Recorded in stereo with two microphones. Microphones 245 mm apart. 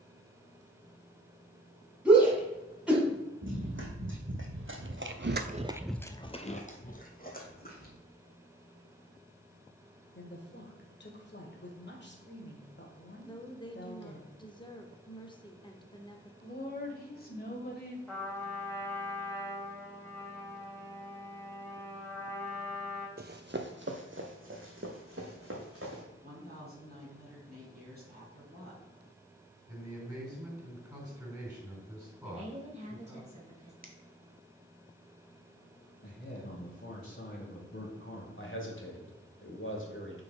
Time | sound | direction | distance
2.0 | a shout | 5° right (ahead or behind) | 3 m
3.4 | running footsteps | 55° right (ahead or behind) | 2.0 m
10.2 | a woman speaking | 50° left (ahead or behind) | 1.6 m
13.3 | a woman speaking | 20° left (ahead or behind) | 0.8 m
16.4 | a woman speaking | 40° left (ahead or behind) | 2 m
18.1 | a trumpet | 5° left (ahead or behind) | 2.5 m
23.2 | running footsteps | 40° right (ahead or behind) | 0.6 m
26.2 | a woman speaking | 40° right (ahead or behind) | 3.5 m
29.7 | a man speaking | 5° right (ahead or behind) | 3 m
32.2 | a woman speaking | 30° right (ahead or behind) | 3.5 m
33.8 | a finger snap | 35° right (ahead or behind) | 1.0 m
36.0 | a man speaking | 40° left (ahead or behind) | 2 m
38.4 | a man speaking | 55° left (ahead or behind) | 1.7 m